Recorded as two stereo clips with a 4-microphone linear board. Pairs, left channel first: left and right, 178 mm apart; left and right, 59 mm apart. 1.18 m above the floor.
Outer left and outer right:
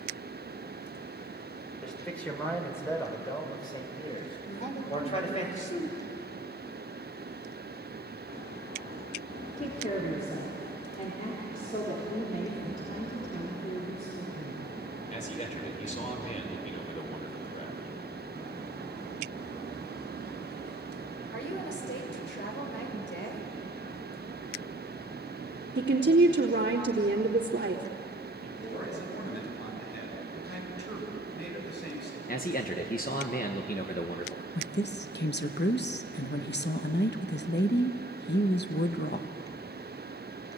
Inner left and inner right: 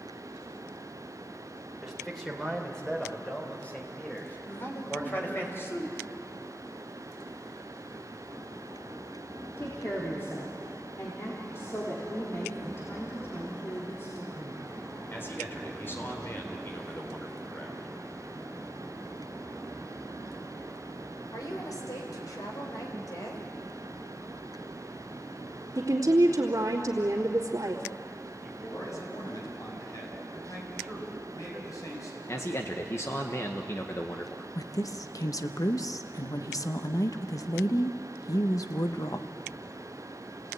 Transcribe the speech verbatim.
Just fix your mind instead on the dome of Saint Peter's. Or try to fancy. Take care of yourself and act so that you may from time to time hear this spoken. As he entered, he saw a man looking over the water of the crowd. Are you in a state to travel night and day? He continued to ride to the end of his life. He wore as an ornament on the head a kind of turban made of the same stuff. As he entered it, he saw a man looking over the water. With this came Sir Bruce, and when he saw a knight with his lady, he was wood wroth.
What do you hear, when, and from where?
1.8 s a man speaking: centre (ahead or behind), 3.5 m; by 5.5 s 35° left (ahead or behind), 5 m
4.5 s a man speaking: 40° left (ahead or behind), 4 m
9.6 s a woman speaking: 45° left (ahead or behind), 3.5 m
15.1 s a man speaking: 40° left (ahead or behind), 3.5 m
21.3 s a woman speaking: 75° left (ahead or behind), 5 m
25.8 s a woman speaking: 85° right, 2.5 m
28.4 s a man speaking: 65° left (ahead or behind), 7 m
32.3 s a man speaking: 50° left (ahead or behind), 1.2 m
34.5 s a woman speaking: 65° left (ahead or behind), 1.0 m